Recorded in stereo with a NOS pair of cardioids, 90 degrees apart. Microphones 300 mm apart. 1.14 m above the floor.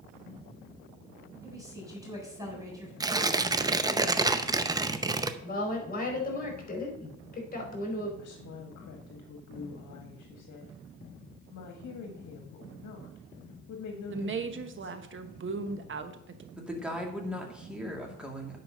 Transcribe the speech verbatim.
I beseech you to accelerate your flight. Well, went wide at the mark, did it? Picked out the window of... A smile cracked into her blue eye as she said, my hearing him or not would make no difference. The Major's laughter boomed out again. But the guide would not hear of going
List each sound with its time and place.
1.4 s a woman speaking: 10° right, 4 m
3.0 s tearing paper: 15° right, 0.6 m
5.4 s a woman speaking: 30° left, 4.5 m
8.2 s a woman speaking: 70° left, 1.5 m
14.1 s a woman speaking: 40° right, 1.2 m
16.6 s a woman speaking: 5° right, 2.5 m